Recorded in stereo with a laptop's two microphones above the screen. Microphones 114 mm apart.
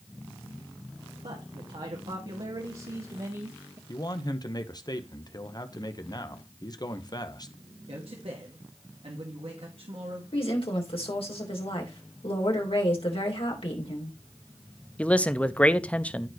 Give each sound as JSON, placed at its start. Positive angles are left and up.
{"t": 1.2, "sound": "a man speaking", "side_deg": -70, "distance_m": 2.5}
{"t": 3.9, "sound": "a man speaking", "side_deg": 40, "distance_m": 0.9}
{"t": 7.9, "sound": "a man speaking", "side_deg": -60, "distance_m": 1.9}
{"t": 10.3, "sound": "a woman speaking", "side_deg": 60, "distance_m": 3.0}
{"t": 15.0, "sound": "a man speaking", "side_deg": 10, "distance_m": 0.8}